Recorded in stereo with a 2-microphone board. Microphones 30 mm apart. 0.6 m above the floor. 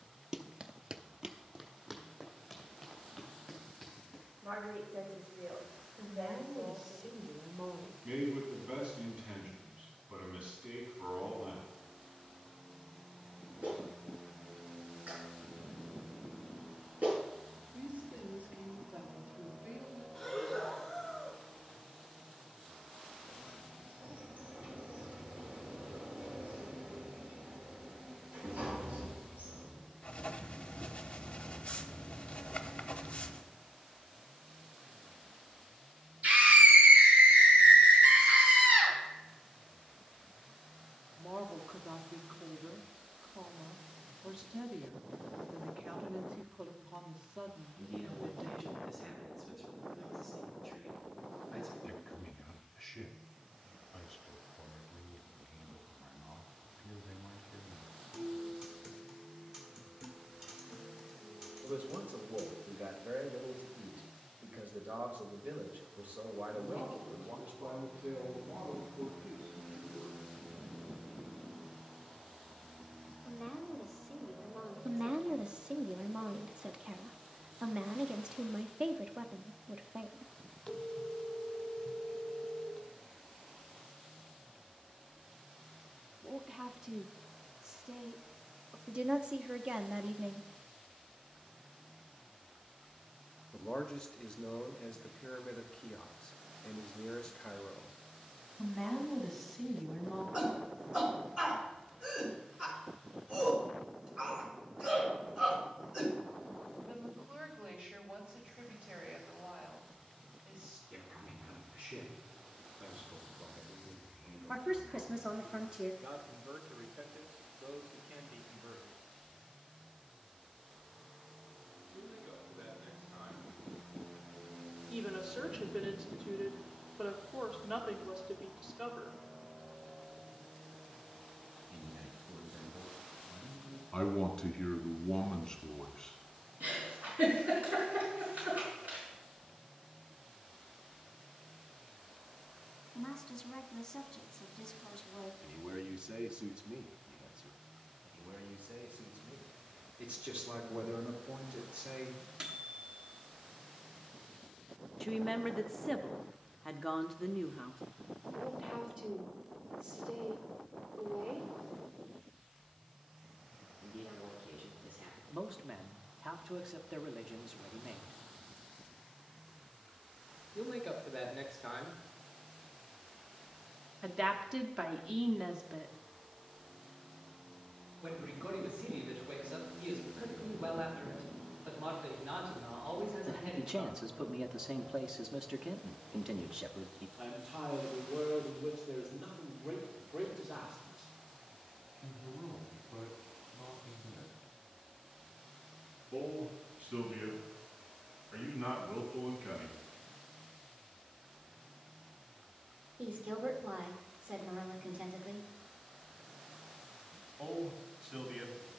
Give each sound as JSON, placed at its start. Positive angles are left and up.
{"t": 0.3, "sound": "running footsteps", "side_deg": -20, "distance_m": 0.8}
{"t": 4.4, "sound": "a woman speaking", "side_deg": -70, "distance_m": 3.0}
{"t": 6.0, "sound": "a woman speaking", "side_deg": -10, "distance_m": 1.9}
{"t": 8.0, "sound": "a man speaking", "side_deg": -40, "distance_m": 4.0}
{"t": 13.6, "sound": "a clap", "side_deg": -65, "distance_m": 6.0}
{"t": 17.7, "sound": "a woman speaking", "side_deg": -60, "distance_m": 4.0}
{"t": 20.1, "sound": "breathing", "side_deg": 10, "distance_m": 2.0}
{"t": 23.3, "sound": "a sliding door", "side_deg": -60, "distance_m": 1.6}
{"t": 30.0, "sound": "writing", "side_deg": 40, "distance_m": 0.7}
{"t": 36.2, "sound": "a scream", "side_deg": -65, "distance_m": 5.0}
{"t": 41.2, "sound": "a woman speaking", "side_deg": -25, "distance_m": 1.1}
{"t": 47.8, "sound": "a man speaking", "side_deg": -5, "distance_m": 4.0}
{"t": 51.8, "sound": "a man speaking", "side_deg": 0, "distance_m": 1.6}
{"t": 58.1, "sound": "a guitar", "side_deg": -20, "distance_m": 1.8}
{"t": 61.6, "sound": "a man speaking", "side_deg": -75, "distance_m": 2.0}
{"t": 66.5, "sound": "a man speaking", "side_deg": -80, "distance_m": 5.5}
{"t": 73.2, "sound": "a woman speaking", "side_deg": -15, "distance_m": 1.3}
{"t": 74.8, "sound": "a woman speaking", "side_deg": -30, "distance_m": 0.6}
{"t": 80.7, "sound": "a phone ringing", "side_deg": 25, "distance_m": 1.0}
{"t": 86.2, "sound": "a woman speaking", "side_deg": -20, "distance_m": 0.7}
{"t": 88.9, "sound": "a woman speaking", "side_deg": -30, "distance_m": 0.7}
{"t": 93.5, "sound": "a man speaking", "side_deg": 15, "distance_m": 0.8}
{"t": 98.6, "sound": "a woman speaking", "side_deg": 0, "distance_m": 2.5}
{"t": 100.3, "sound": "a shout", "side_deg": -30, "distance_m": 5.5}
{"t": 106.8, "sound": "a woman speaking", "side_deg": -40, "distance_m": 3.0}
{"t": 110.9, "sound": "a man speaking", "side_deg": -40, "distance_m": 5.0}
{"t": 114.5, "sound": "a woman speaking", "side_deg": -25, "distance_m": 1.1}
{"t": 116.0, "sound": "a man speaking", "side_deg": -40, "distance_m": 1.3}
{"t": 121.9, "sound": "a man speaking", "side_deg": -80, "distance_m": 6.0}
{"t": 124.9, "sound": "a woman speaking", "side_deg": -20, "distance_m": 1.5}
{"t": 131.7, "sound": "a man speaking", "side_deg": -75, "distance_m": 2.5}
{"t": 133.9, "sound": "a man speaking", "side_deg": 25, "distance_m": 1.2}
{"t": 136.6, "sound": "a giggle", "side_deg": -70, "distance_m": 4.5}
{"t": 142.9, "sound": "a woman speaking", "side_deg": 25, "distance_m": 1.1}
{"t": 145.4, "sound": "a man speaking", "side_deg": -30, "distance_m": 0.8}
{"t": 148.0, "sound": "a man speaking", "side_deg": -70, "distance_m": 2.0}
{"t": 150.0, "sound": "a man speaking", "side_deg": -40, "distance_m": 2.0}
{"t": 152.4, "sound": "a microwave", "side_deg": -25, "distance_m": 0.8}
{"t": 155.0, "sound": "a woman speaking", "side_deg": 10, "distance_m": 0.6}
{"t": 158.3, "sound": "a woman speaking", "side_deg": -25, "distance_m": 2.0}
{"t": 163.8, "sound": "a man speaking", "side_deg": -75, "distance_m": 4.5}
{"t": 165.3, "sound": "a man speaking", "side_deg": -15, "distance_m": 0.8}
{"t": 170.6, "sound": "a man speaking", "side_deg": 0, "distance_m": 0.9}
{"t": 174.0, "sound": "a woman speaking", "side_deg": -20, "distance_m": 1.1}
{"t": 178.0, "sound": "a man speaking", "side_deg": -50, "distance_m": 4.0}
{"t": 183.3, "sound": "a man speaking", "side_deg": -20, "distance_m": 0.7}
{"t": 187.2, "sound": "a man speaking", "side_deg": -30, "distance_m": 2.0}
{"t": 192.0, "sound": "a man speaking", "side_deg": 5, "distance_m": 1.6}
{"t": 196.1, "sound": "a man speaking", "side_deg": -60, "distance_m": 5.0}
{"t": 203.0, "sound": "a woman speaking", "side_deg": -55, "distance_m": 1.9}
{"t": 207.4, "sound": "a man speaking", "side_deg": -25, "distance_m": 3.0}